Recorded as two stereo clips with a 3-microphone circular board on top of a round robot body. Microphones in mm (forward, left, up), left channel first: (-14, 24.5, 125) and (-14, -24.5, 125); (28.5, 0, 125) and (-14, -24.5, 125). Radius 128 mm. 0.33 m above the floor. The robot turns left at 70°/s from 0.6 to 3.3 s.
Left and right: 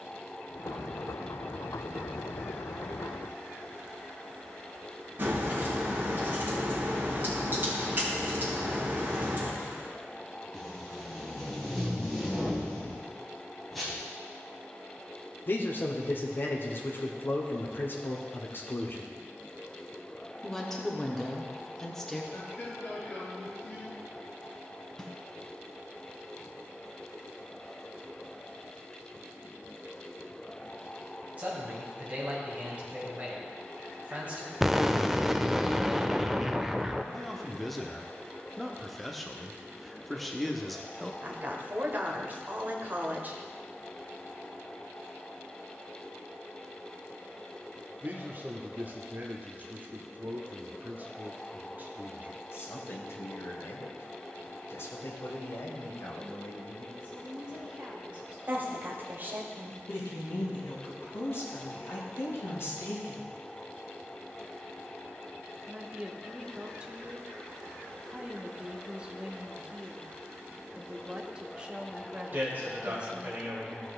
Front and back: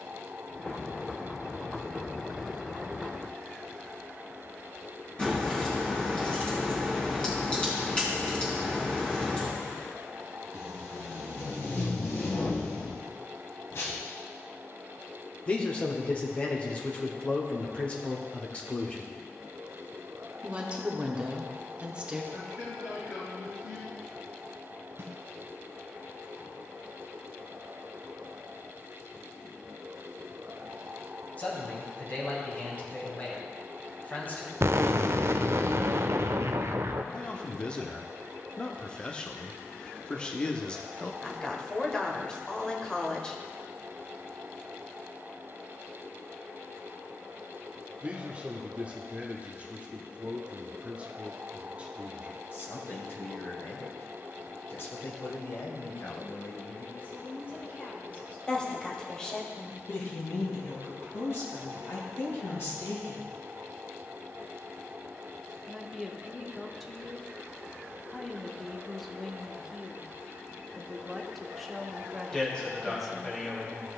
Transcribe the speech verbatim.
These are some of the disadvantages which would flow from the principle of exclusion. He went to the window and stared. Can't I come with you? Suddenly, the daylight began to fade away. Franz took the... I often visit her, not professionally, for she is as healthy. I've got four daughters, all in college. These are some of the disadvantages which would flow from the principle of exclusion. Something to me negative. Guess what they put in the egg and the cow no later than you. Saloons and cabins. Best look out for your shipping. But if you mean that you'll propose for me, I think you're mistaken. Can I be of any help to you? I am the bee whose wing you heal, and would like to show my gratitude. Dead, said the doctor, heading over to him.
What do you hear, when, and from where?
5.2 s a crack: 40° right, 3.5 m
10.5 s tape being pulled: 5° left, 2.5 m
15.5 s a man speaking: 85° left, 1.3 m
20.4 s a woman speaking: 165° left, 1.6 m
22.3 s a man speaking: 40° left, 2.5 m
25.0 s a snare drum: 175° left, 1.4 m
31.4 s a man speaking: 30° right, 3 m
34.6 s an explosion: 175° right, 0.6 m
37.1 s a man speaking: 5° left, 0.9 m
41.2 s a woman speaking: 45° right, 1.7 m
48.0 s a man speaking: 100° right, 1.2 m
52.5 s a man speaking: 65° left, 2 m
57.0 s a woman speaking: 25° right, 4 m
58.5 s a woman speaking: 45° right, 2.0 m
59.9 s a woman speaking: 60° left, 3.5 m
65.7 s a woman speaking: 60° right, 1.2 m
72.3 s a man speaking: 40° right, 3 m